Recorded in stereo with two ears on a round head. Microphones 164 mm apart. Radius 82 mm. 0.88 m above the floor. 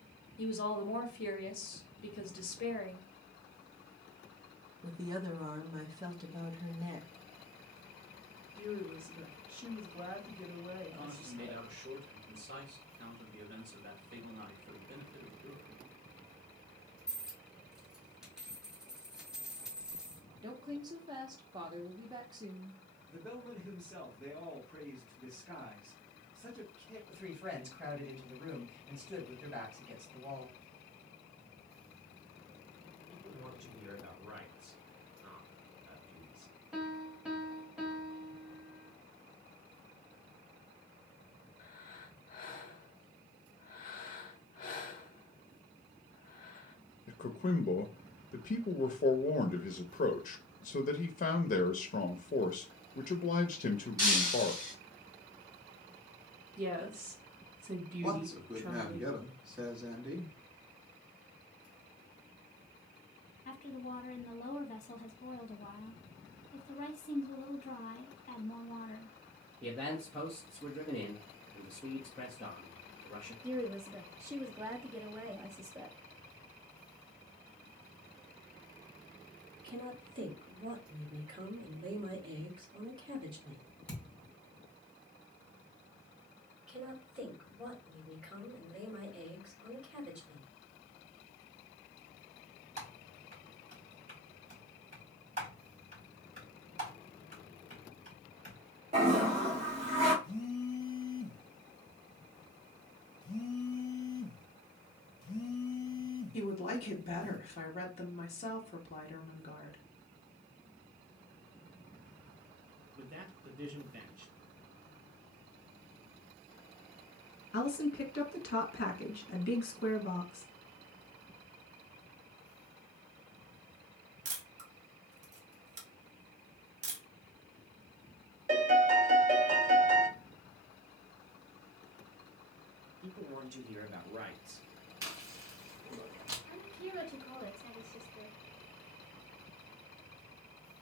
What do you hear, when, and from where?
0.4 s a woman speaking: 55° left (ahead or behind), 1.4 m
4.8 s a woman speaking: 20° right (ahead or behind), 0.9 m
8.6 s a woman speaking: 10° right (ahead or behind), 1.5 m
10.9 s a man speaking: 45° right (ahead or behind), 1.3 m
17.1 s a dropped coin: 5° right (ahead or behind), 2.5 m
20.4 s a woman speaking: 25° right (ahead or behind), 0.8 m
23.1 s a man speaking: 5° left (ahead or behind), 1.6 m
27.1 s a woman speaking: 5° right (ahead or behind), 3 m
33.1 s a man speaking: 5° right (ahead or behind), 3 m
36.7 s a piano: 5° right (ahead or behind), 1.1 m
41.6 s breathing: 45° left (ahead or behind), 0.9 m
47.1 s a man speaking: 50° left (ahead or behind), 0.6 m
54.0 s breaking glass: 20° right (ahead or behind), 3 m
56.6 s a woman speaking: 45° right (ahead or behind), 1.3 m
58.0 s a man speaking: 5° right (ahead or behind), 2 m
63.5 s a woman speaking: 45° left (ahead or behind), 0.8 m
69.6 s a man speaking: 5° left (ahead or behind), 1.3 m
73.4 s a woman speaking: 15° right (ahead or behind), 0.6 m
79.6 s a woman speaking: 25° right (ahead or behind), 1.6 m
83.9 s a thud: 5° left (ahead or behind), 2.5 m
86.7 s a woman speaking: 5° right (ahead or behind), 3 m
92.8 s typing on a keyboard: 40° right (ahead or behind), 2.5 m
98.9 s a toilet flushing: 40° right (ahead or behind), 1.9 m
100.2 s a phone buzzing: 25° left (ahead or behind), 0.9 m
106.3 s a woman speaking: 40° left (ahead or behind), 1.3 m
113.0 s a man speaking: 50° right (ahead or behind), 1.2 m
117.5 s a woman speaking: 55° left (ahead or behind), 1.5 m
124.2 s a camera shutter: 45° right (ahead or behind), 1.1 m
128.5 s a piano: 45° right (ahead or behind), 0.7 m
133.0 s a man speaking: 40° right (ahead or behind), 1.0 m
135.0 s chewing: 20° right (ahead or behind), 1.1 m
136.5 s a woman speaking: 55° right (ahead or behind), 2 m